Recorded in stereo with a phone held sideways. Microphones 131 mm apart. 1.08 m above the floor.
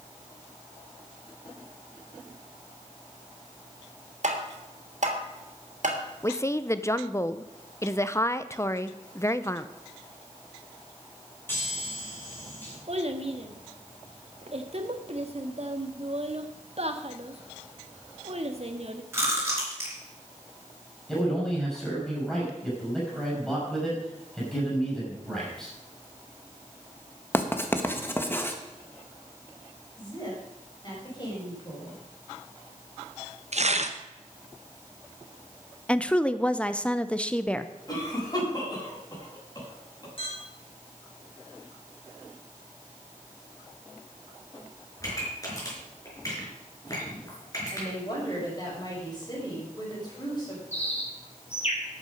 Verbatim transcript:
We see the John Bull. It is a high Tory, very violent. Hola, miren. Estamos presentando a los pájaros. Hola, señor. It would only have served me right if the liquor I bought with it had given me the gripes. Zip at the candy pool. And truly was I son of the she-bear. And they wondered at that mighty city with its roofs of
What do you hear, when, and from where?
4.2 s tapping: 65° right (ahead or behind), 2.5 m
6.2 s a woman speaking: 20° left (ahead or behind), 0.5 m
11.5 s a chime: 15° left (ahead or behind), 6 m
12.9 s a child speaking: 50° right (ahead or behind), 1.3 m
19.1 s chewing: 20° right (ahead or behind), 4 m
21.1 s a man speaking: 5° left (ahead or behind), 6.5 m
27.3 s writing: 15° left (ahead or behind), 1.2 m
29.9 s a woman speaking: 35° left (ahead or behind), 5.5 m
33.5 s tearing paper: 55° right (ahead or behind), 0.8 m
35.9 s a woman speaking: 10° left (ahead or behind), 0.6 m
37.9 s a cough: 30° left (ahead or behind), 6.5 m
40.2 s a clink: 45° left (ahead or behind), 5.5 m
45.0 s a pop: 25° left (ahead or behind), 4.5 m
47.7 s a woman speaking: 35° left (ahead or behind), 6.5 m
50.7 s a bird: 55° left (ahead or behind), 2.5 m